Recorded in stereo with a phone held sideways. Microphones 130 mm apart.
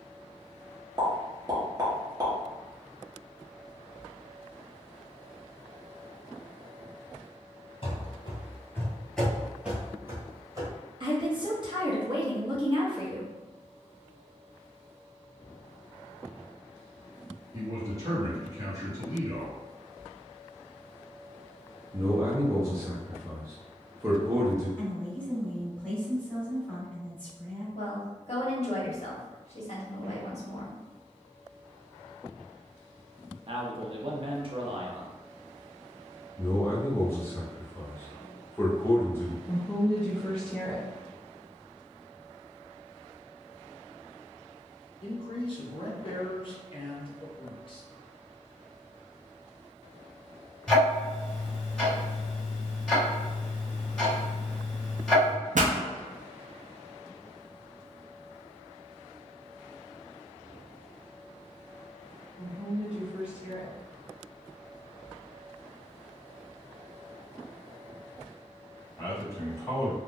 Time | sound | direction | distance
1.0 | a pop | 30° right (ahead or behind) | 1.0 m
7.8 | running footsteps | 45° left (ahead or behind) | 1.1 m
11.0 | a woman speaking | 35° right (ahead or behind) | 1.1 m
17.5 | a man speaking | 25° right (ahead or behind) | 1.1 m
21.9 | a man speaking | 25° right (ahead or behind) | 0.6 m
24.8 | a woman speaking | 10° left (ahead or behind) | 2.0 m
27.8 | a woman speaking | 55° left (ahead or behind) | 1.4 m
33.5 | a man speaking | 45° right (ahead or behind) | 0.7 m
36.4 | a man speaking | 20° left (ahead or behind) | 0.8 m
39.5 | a woman speaking | 10° left (ahead or behind) | 0.5 m
45.0 | a man speaking | 40° left (ahead or behind) | 1.1 m
50.7 | ticking | 5° left (ahead or behind) | 2.0 m
55.5 | a pop | 70° right (ahead or behind) | 0.6 m
62.4 | a woman speaking | 10° right (ahead or behind) | 1.8 m
69.0 | a man speaking | 25° left (ahead or behind) | 1.7 m